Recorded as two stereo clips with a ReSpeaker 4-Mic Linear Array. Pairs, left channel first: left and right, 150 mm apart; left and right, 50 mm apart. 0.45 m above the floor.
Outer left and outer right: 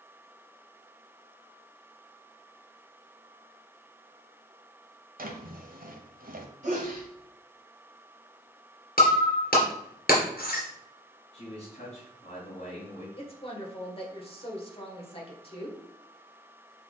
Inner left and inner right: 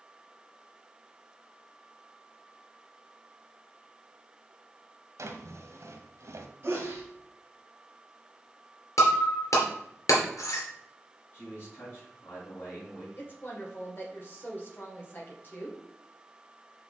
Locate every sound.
5.2 s a drawer: 70° right (ahead or behind), 0.9 m
6.6 s a sneeze: 55° right (ahead or behind), 1.4 m
9.0 s breaking glass: 75° left (ahead or behind), 2 m
11.3 s a man speaking: 45° left (ahead or behind), 3.5 m
13.2 s a woman speaking: 35° left (ahead or behind), 1.9 m